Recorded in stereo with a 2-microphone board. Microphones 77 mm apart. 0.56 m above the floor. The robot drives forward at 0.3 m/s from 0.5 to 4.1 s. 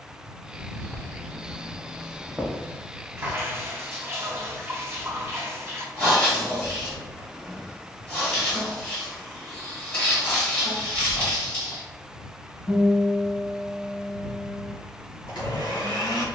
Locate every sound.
0.9 s writing: 10° right (ahead or behind), 0.5 m; by 2.5 s 5° right (ahead or behind), 1.0 m
3.2 s dripping: 30° right (ahead or behind), 0.7 m
6.0 s breathing: 15° left (ahead or behind), 1.4 m
12.7 s a guitar: 50° left (ahead or behind), 1.4 m
15.3 s a blender: 70° left (ahead or behind), 1.8 m